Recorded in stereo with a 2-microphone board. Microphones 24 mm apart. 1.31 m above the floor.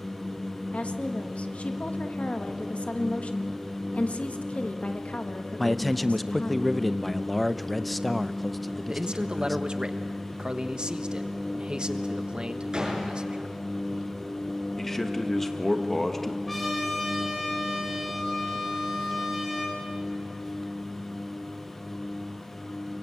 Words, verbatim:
As they rose, she pulled her hair away with a sudden motion, and seized Kitty by the collar of her. My attention was quickly riveted by a large red star close to the distance. The instant the letter was written, Carlini seized it and hastened to the plane to find the messenger. He shifted his forepaws to...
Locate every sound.
0.7 s a woman speaking: 90° left, 1.6 m
5.6 s a man speaking: 5° left (ahead or behind), 0.6 m
8.9 s a man speaking: 45° right (ahead or behind), 1.2 m
12.7 s a gunshot: 35° right (ahead or behind), 7 m
14.8 s a man speaking: 15° left (ahead or behind), 1.5 m
16.5 s a trumpet: 10° left (ahead or behind), 5 m